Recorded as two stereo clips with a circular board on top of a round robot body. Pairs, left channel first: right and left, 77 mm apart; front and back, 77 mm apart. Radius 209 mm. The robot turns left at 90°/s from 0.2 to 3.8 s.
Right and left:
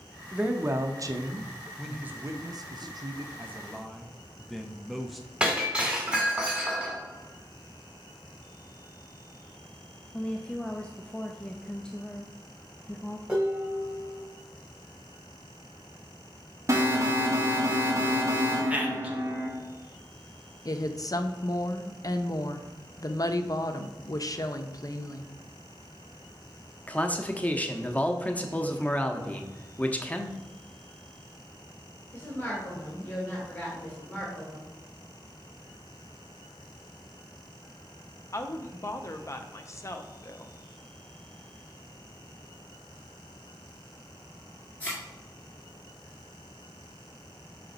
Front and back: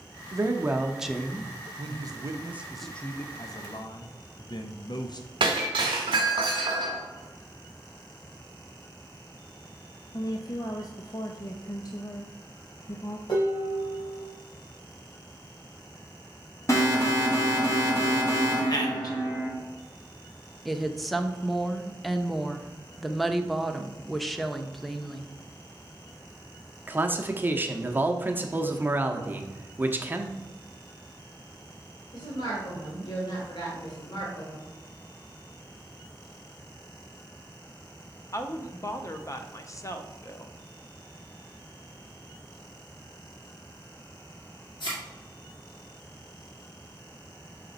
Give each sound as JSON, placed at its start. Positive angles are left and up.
{"t": 0.3, "sound": "a woman speaking", "azimuth_deg": 160, "distance_m": 0.9}
{"t": 1.8, "sound": "a man speaking", "azimuth_deg": 180, "distance_m": 0.8}
{"t": 5.4, "sound": "breaking glass", "azimuth_deg": 165, "distance_m": 0.7}
{"t": 10.1, "sound": "a woman speaking", "azimuth_deg": -15, "distance_m": 0.8}
{"t": 13.3, "sound": "dishes clattering", "azimuth_deg": 15, "distance_m": 3.0}
{"t": 16.7, "sound": "an alarm", "azimuth_deg": 45, "distance_m": 2.5}
{"t": 18.7, "sound": "a man speaking", "azimuth_deg": 20, "distance_m": 1.9}
{"t": 20.6, "sound": "a woman speaking", "azimuth_deg": -90, "distance_m": 0.9}
{"t": 26.9, "sound": "a man speaking", "azimuth_deg": -145, "distance_m": 1.1}
{"t": 32.1, "sound": "a woman speaking", "azimuth_deg": -25, "distance_m": 2.5}
{"t": 38.3, "sound": "a woman speaking", "azimuth_deg": -45, "distance_m": 0.9}
{"t": 44.8, "sound": "a thud", "azimuth_deg": -25, "distance_m": 1.5}